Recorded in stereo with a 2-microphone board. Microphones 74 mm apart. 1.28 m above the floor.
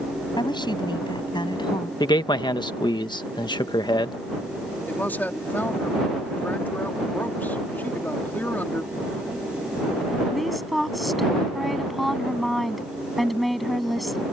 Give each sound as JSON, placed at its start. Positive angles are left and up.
{"t": 0.4, "sound": "a woman speaking", "side_deg": 85}
{"t": 2.0, "sound": "a man speaking", "side_deg": 80}
{"t": 4.9, "sound": "a woman speaking", "side_deg": 25}
{"t": 10.3, "sound": "a woman speaking", "side_deg": 0}